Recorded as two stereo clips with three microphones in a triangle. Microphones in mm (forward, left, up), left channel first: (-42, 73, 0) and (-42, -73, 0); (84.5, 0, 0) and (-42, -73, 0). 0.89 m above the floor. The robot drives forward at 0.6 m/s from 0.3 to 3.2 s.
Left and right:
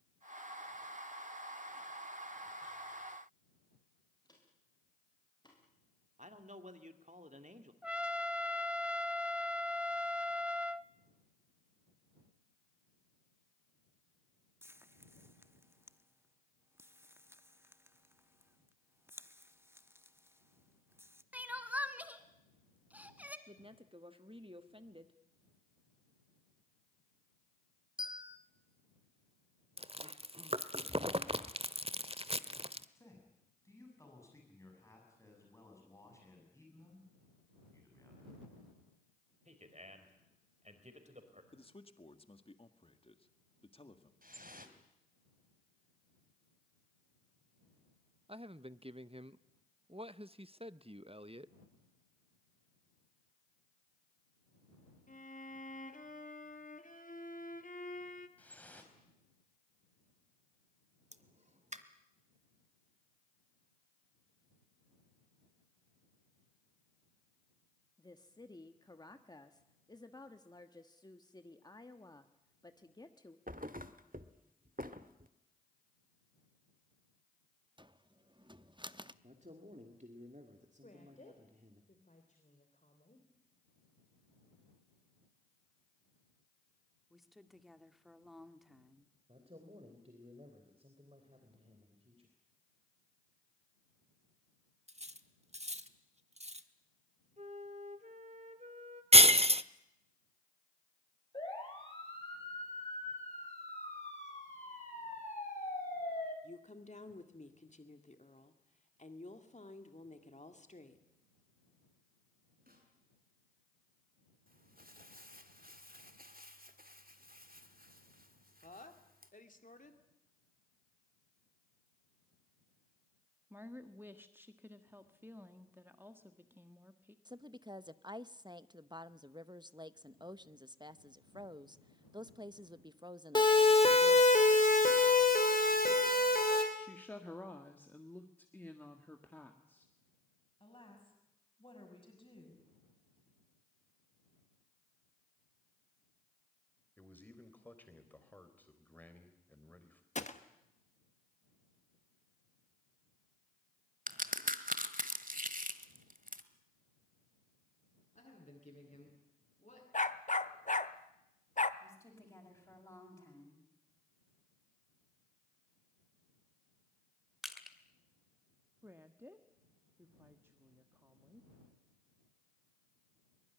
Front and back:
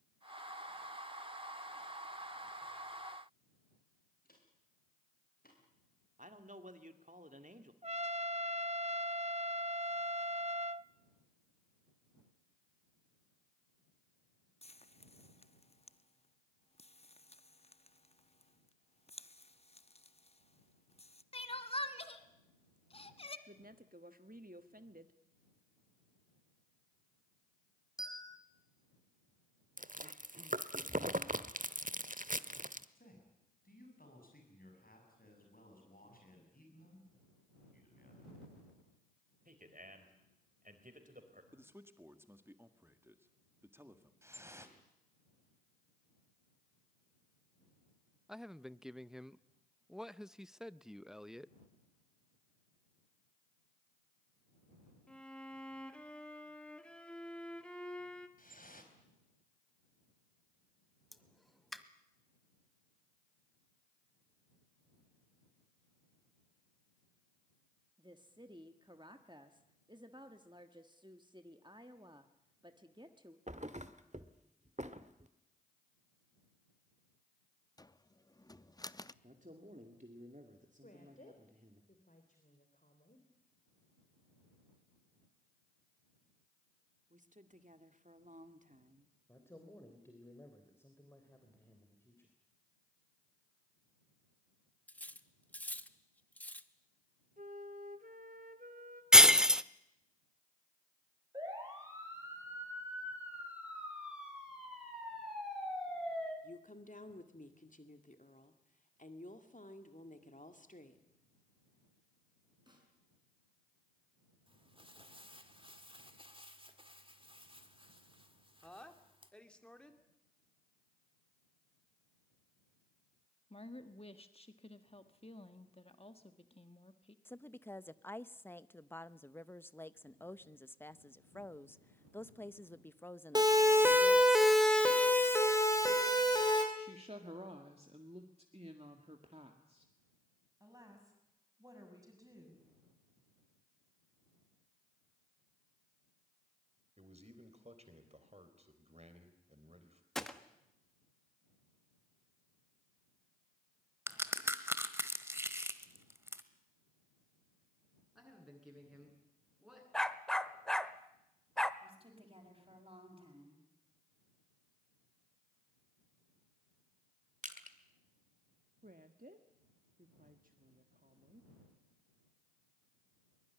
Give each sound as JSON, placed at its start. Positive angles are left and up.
{"t": 4.2, "sound": "footsteps", "azimuth_deg": 25, "distance_m": 7.5}
{"t": 6.2, "sound": "a man speaking", "azimuth_deg": -120, "distance_m": 2.0}
{"t": 7.8, "sound": "a trumpet", "azimuth_deg": -170, "distance_m": 0.5}
{"t": 14.6, "sound": "frying", "azimuth_deg": -15, "distance_m": 0.9}
{"t": 21.3, "sound": "crying", "azimuth_deg": -10, "distance_m": 1.4}
{"t": 23.5, "sound": "a woman speaking", "azimuth_deg": -140, "distance_m": 1.2}
{"t": 28.0, "sound": "a bell", "azimuth_deg": -35, "distance_m": 2.0}
{"t": 29.8, "sound": "chewing", "azimuth_deg": -135, "distance_m": 1.0}
{"t": 33.0, "sound": "a man speaking", "azimuth_deg": 20, "distance_m": 8.0}
{"t": 39.5, "sound": "a man speaking", "azimuth_deg": -130, "distance_m": 4.5}
{"t": 41.5, "sound": "a man speaking", "azimuth_deg": 140, "distance_m": 1.9}
{"t": 44.2, "sound": "dripping", "azimuth_deg": -80, "distance_m": 2.5}
{"t": 48.3, "sound": "a man speaking", "azimuth_deg": -65, "distance_m": 0.6}
{"t": 55.1, "sound": "a violin", "azimuth_deg": 115, "distance_m": 1.9}
{"t": 58.4, "sound": "dripping", "azimuth_deg": 10, "distance_m": 3.5}
{"t": 61.1, "sound": "a pop", "azimuth_deg": -60, "distance_m": 1.4}
{"t": 68.0, "sound": "a woman speaking", "azimuth_deg": 155, "distance_m": 1.1}
{"t": 73.5, "sound": "a thud", "azimuth_deg": -110, "distance_m": 1.4}
{"t": 77.8, "sound": "a cupboard door", "azimuth_deg": -35, "distance_m": 0.6}
{"t": 79.2, "sound": "a man speaking", "azimuth_deg": -120, "distance_m": 2.5}
{"t": 80.8, "sound": "a woman speaking", "azimuth_deg": 55, "distance_m": 3.5}
{"t": 87.1, "sound": "a woman speaking", "azimuth_deg": 180, "distance_m": 1.9}
{"t": 89.3, "sound": "a man speaking", "azimuth_deg": -45, "distance_m": 3.0}
{"t": 94.9, "sound": "cutlery clinking", "azimuth_deg": -50, "distance_m": 1.2}
{"t": 97.4, "sound": "a flute", "azimuth_deg": -130, "distance_m": 2.0}
{"t": 99.1, "sound": "breaking glass", "azimuth_deg": -65, "distance_m": 0.7}
{"t": 101.3, "sound": "a siren", "azimuth_deg": 145, "distance_m": 5.5}
{"t": 106.4, "sound": "a woman speaking", "azimuth_deg": 55, "distance_m": 2.0}
{"t": 112.7, "sound": "a snare drum", "azimuth_deg": -90, "distance_m": 6.0}
{"t": 114.5, "sound": "crumpling", "azimuth_deg": -95, "distance_m": 2.0}
{"t": 118.6, "sound": "a woman speaking", "azimuth_deg": 115, "distance_m": 2.5}
{"t": 123.5, "sound": "a woman speaking", "azimuth_deg": -15, "distance_m": 1.6}
{"t": 127.2, "sound": "a woman speaking", "azimuth_deg": -40, "distance_m": 0.8}
{"t": 133.3, "sound": "a siren", "azimuth_deg": 150, "distance_m": 2.5}
{"t": 136.7, "sound": "a woman speaking", "azimuth_deg": 165, "distance_m": 1.9}
{"t": 140.6, "sound": "a woman speaking", "azimuth_deg": 145, "distance_m": 7.0}
{"t": 147.0, "sound": "a man speaking", "azimuth_deg": 170, "distance_m": 3.5}
{"t": 150.2, "sound": "a gunshot", "azimuth_deg": 115, "distance_m": 1.4}
{"t": 154.1, "sound": "a crack", "azimuth_deg": -75, "distance_m": 1.4}
{"t": 158.2, "sound": "a man speaking", "azimuth_deg": 125, "distance_m": 10.0}
{"t": 159.9, "sound": "a dog barking", "azimuth_deg": 115, "distance_m": 1.0}
{"t": 161.8, "sound": "a woman speaking", "azimuth_deg": 160, "distance_m": 6.0}
{"t": 167.4, "sound": "crushing", "azimuth_deg": 180, "distance_m": 2.5}
{"t": 168.8, "sound": "a woman speaking", "azimuth_deg": -165, "distance_m": 1.2}